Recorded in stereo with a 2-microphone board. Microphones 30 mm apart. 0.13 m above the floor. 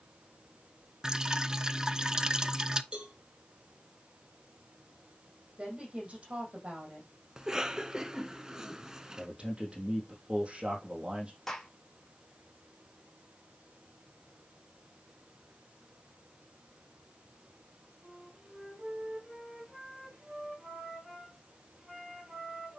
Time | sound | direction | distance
1.0 | dripping | 25° right (ahead or behind) | 0.6 m
2.9 | a cowbell | 30° right (ahead or behind) | 4 m
5.6 | a woman speaking | 40° right (ahead or behind) | 6 m
7.4 | a cough | 20° right (ahead or behind) | 1.2 m
9.2 | a man speaking | 35° right (ahead or behind) | 4 m
11.5 | a gunshot | 15° left (ahead or behind) | 1.2 m
18.0 | a flute | 15° right (ahead or behind) | 3.5 m